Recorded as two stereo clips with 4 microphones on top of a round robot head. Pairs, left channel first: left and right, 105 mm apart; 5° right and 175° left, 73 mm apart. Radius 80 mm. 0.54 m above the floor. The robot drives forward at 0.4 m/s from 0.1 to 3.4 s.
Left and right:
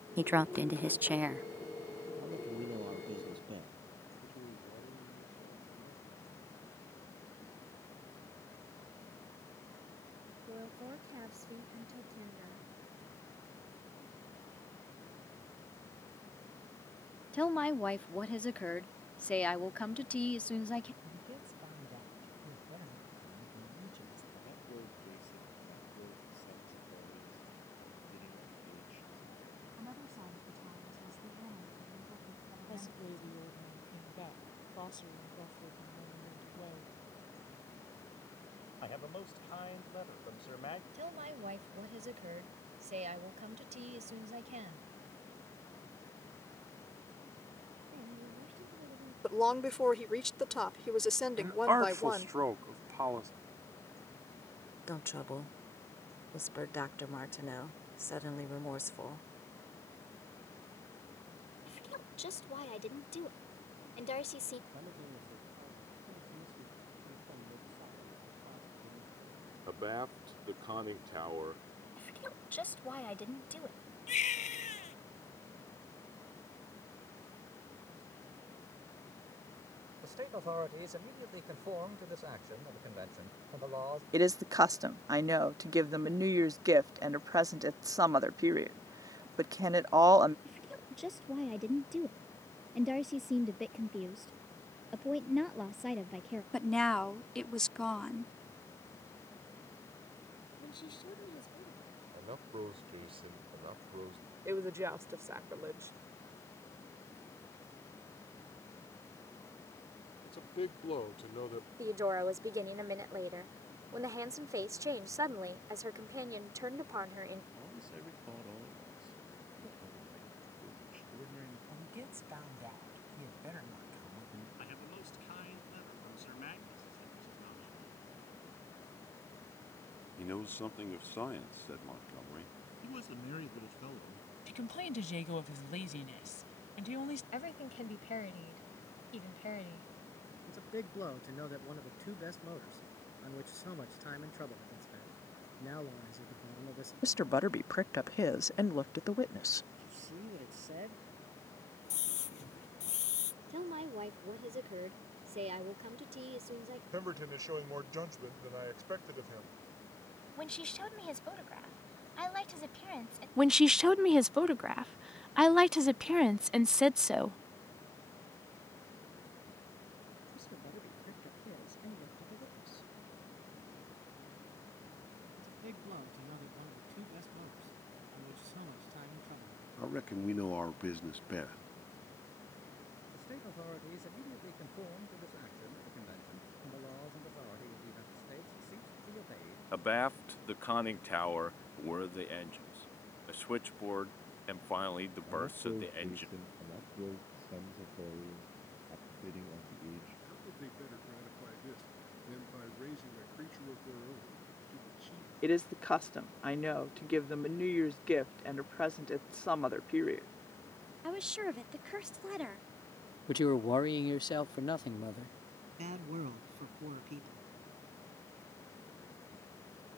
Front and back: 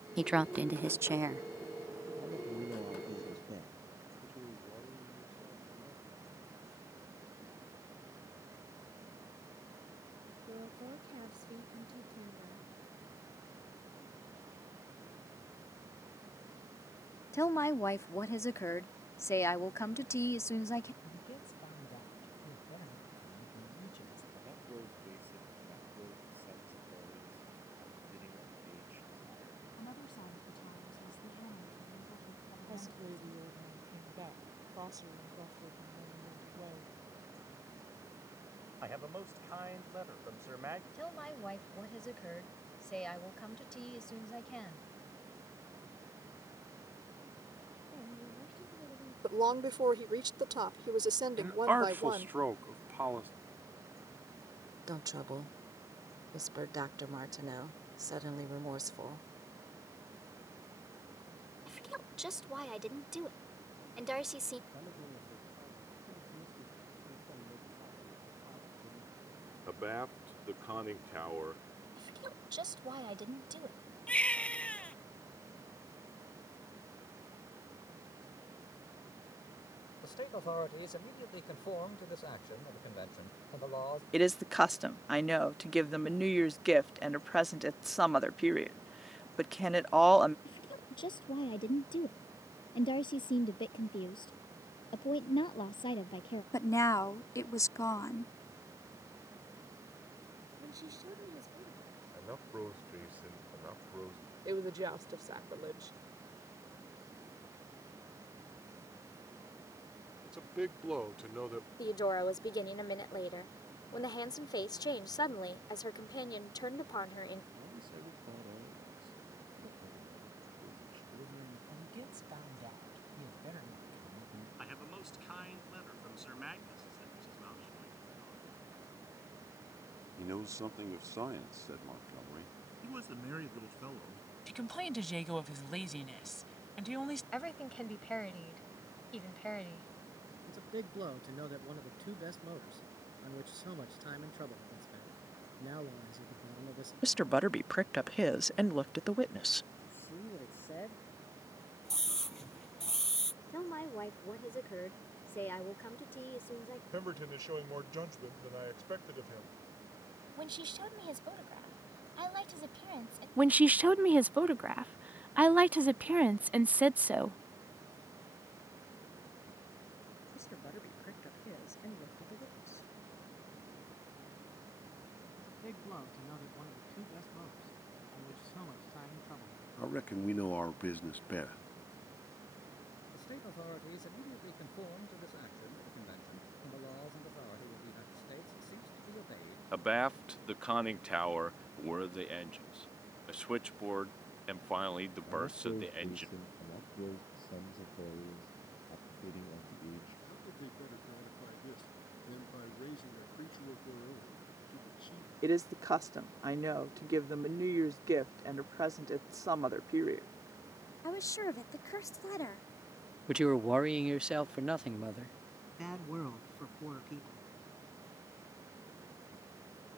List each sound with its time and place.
0.2 s a woman speaking: 115° right; by 1.5 s 160° right
2.2 s a man speaking: 130° right
4.2 s a man speaking: 100° left
10.5 s a woman speaking: 150° right
17.3 s a woman speaking: 20° left
21.0 s a woman speaking: 35° right
24.3 s a man speaking: 115° left
29.8 s a woman speaking: 25° right
32.7 s a woman speaking: 140° left
38.8 s a man speaking: 125° left
40.9 s a woman speaking: 90° right
47.9 s a woman speaking: 100° right
49.2 s a woman speaking: 175° left
51.4 s a man speaking: 135° right
54.9 s a woman speaking: 155° left
61.7 s a woman speaking: 90° left
64.7 s a man speaking: 125° right
69.7 s a man speaking: 125° right
72.0 s a woman speaking: 165° left
74.1 s a baby crying: 70° left
80.0 s a man speaking: 30° right
84.1 s a woman speaking: 100° right
90.5 s a woman speaking: straight ahead
96.5 s a woman speaking: 10° left
100.6 s a woman speaking: 140° left
102.1 s a man speaking: 115° right
104.5 s a woman speaking: 150° right
110.2 s a man speaking: 100° left
111.8 s a woman speaking: 30° right
117.5 s a man speaking: 170° right
121.7 s a woman speaking: 155° right
124.6 s a man speaking: 90° left
130.2 s a man speaking: 155° left
132.8 s a man speaking: 115° left
134.5 s a woman speaking: 80° left
137.3 s a woman speaking: 75° left
140.5 s a man speaking: 155° left
147.0 s a woman speaking: 80° left
149.7 s a man speaking: 75° right
151.8 s a scream: 80° left
153.5 s a woman speaking: 70° right
156.9 s a man speaking: 145° right
160.4 s a woman speaking: 170° left
163.4 s a woman speaking: 165° right
170.3 s a woman speaking: 45° left
175.4 s a man speaking: 85° right
179.8 s a man speaking: 30° left
183.1 s a man speaking: 25° left
189.7 s a man speaking: 125° left
195.3 s a man speaking: 10° right
200.2 s a man speaking: straight ahead
205.4 s a woman speaking: 165° left
211.0 s a woman speaking: 10° right
213.3 s a man speaking: 105° left
215.8 s a man speaking: 100° right